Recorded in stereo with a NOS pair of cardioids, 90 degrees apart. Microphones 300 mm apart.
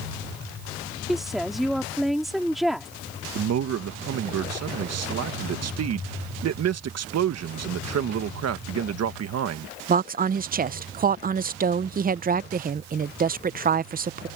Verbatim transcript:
He says you are playing some jet. The motor of the Hummingbird suddenly slackened its speed. It missed explosions, and the trim little craft began to drop behind. Box on his chest, caught on a stone he had dragged to him in a desperate try for support.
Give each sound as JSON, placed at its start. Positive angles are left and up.
{"t": 1.1, "sound": "a woman speaking", "azimuth_deg": 0}
{"t": 3.4, "sound": "a man speaking", "azimuth_deg": -55}
{"t": 9.9, "sound": "a woman speaking", "azimuth_deg": -30}